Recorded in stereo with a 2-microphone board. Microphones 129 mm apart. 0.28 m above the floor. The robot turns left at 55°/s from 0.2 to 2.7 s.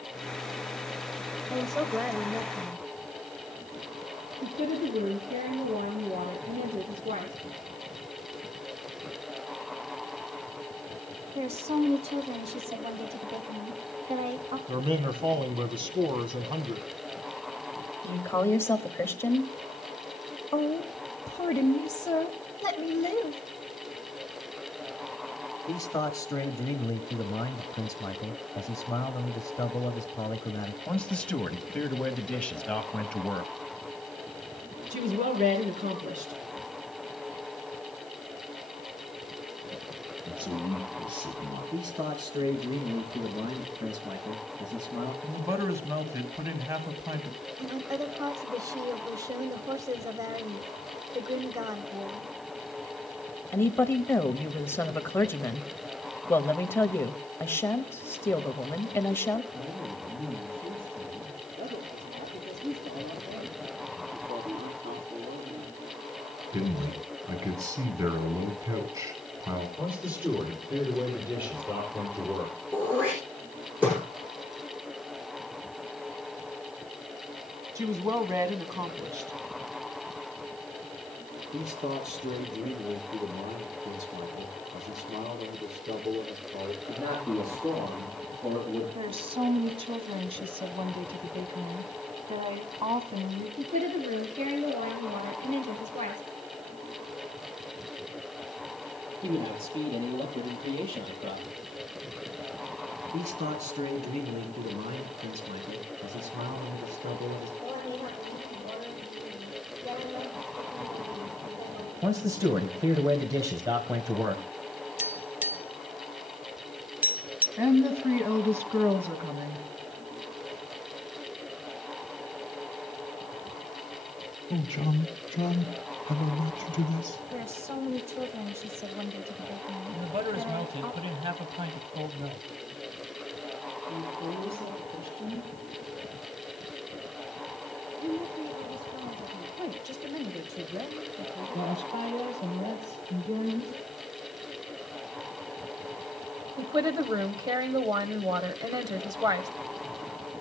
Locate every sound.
1.5 s a woman speaking: 5° left (ahead or behind), 0.9 m; by 2.8 s 15° right (ahead or behind), 0.9 m
4.4 s a woman speaking: 75° right (ahead or behind), 4.5 m
11.3 s a woman speaking: 50° right (ahead or behind), 1.7 m
14.7 s a man speaking: 40° right (ahead or behind), 1.9 m
18.0 s a woman speaking: 20° left (ahead or behind), 1.2 m
20.5 s a woman speaking: 30° left (ahead or behind), 1.1 m
25.7 s a man speaking: 30° left (ahead or behind), 1.2 m
30.9 s a man speaking: 10° left (ahead or behind), 1.2 m
34.9 s a woman speaking: 70° right (ahead or behind), 3.5 m
40.2 s a man speaking: 35° right (ahead or behind), 4.5 m
41.7 s a man speaking: 30° right (ahead or behind), 3.5 m
45.2 s a man speaking: 25° right (ahead or behind), 2 m
47.6 s a woman speaking: 25° right (ahead or behind), 1.0 m
53.5 s a woman speaking: 20° left (ahead or behind), 0.9 m
59.5 s a man speaking: 20° right (ahead or behind), 5 m
61.5 s a man speaking: 75° right (ahead or behind), 7 m
64.1 s a man speaking: 55° right (ahead or behind), 8 m
66.5 s a man speaking: 30° right (ahead or behind), 1.8 m
69.8 s a man speaking: 15° right (ahead or behind), 8 m
72.7 s throat clearing: 10° right (ahead or behind), 6.5 m
77.8 s a woman speaking: 25° right (ahead or behind), 1.7 m
81.5 s a man speaking: 65° right (ahead or behind), 6 m
86.8 s a man speaking: 20° right (ahead or behind), 7 m
89.0 s a woman speaking: 45° right (ahead or behind), 1.5 m
93.6 s a woman speaking: 65° right (ahead or behind), 5 m
99.2 s a man speaking: 40° right (ahead or behind), 5.5 m
103.1 s a man speaking: 65° right (ahead or behind), 3.5 m
107.6 s a woman speaking: 25° right (ahead or behind), 8.5 m
112.0 s a man speaking: 25° right (ahead or behind), 1.6 m
115.0 s tapping: 15° right (ahead or behind), 0.5 m
117.6 s a woman speaking: 15° right (ahead or behind), 1.9 m
124.5 s a man speaking: 40° left (ahead or behind), 1.2 m
127.3 s a woman speaking: 20° right (ahead or behind), 1.4 m
129.9 s a man speaking: 45° right (ahead or behind), 1.2 m
133.9 s a woman speaking: 25° right (ahead or behind), 6 m
138.0 s a woman speaking: 35° right (ahead or behind), 3 m
139.6 s a woman speaking: 30° right (ahead or behind), 2 m
141.5 s a woman speaking: 60° right (ahead or behind), 8.5 m
146.6 s a woman speaking: 30° right (ahead or behind), 1.1 m